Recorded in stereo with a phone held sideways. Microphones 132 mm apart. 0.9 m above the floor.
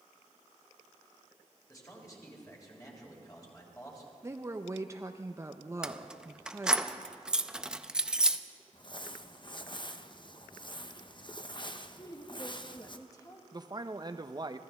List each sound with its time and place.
1.7 s a man speaking: 30° left (ahead or behind), 3.5 m
4.2 s a woman speaking: 20° right (ahead or behind), 0.6 m
5.8 s keys jangling: 5° right (ahead or behind), 0.5 m
8.7 s crumpling: 35° left (ahead or behind), 0.7 m
12.0 s a woman speaking: 25° left (ahead or behind), 1.4 m
13.5 s a man speaking: 30° right (ahead or behind), 0.6 m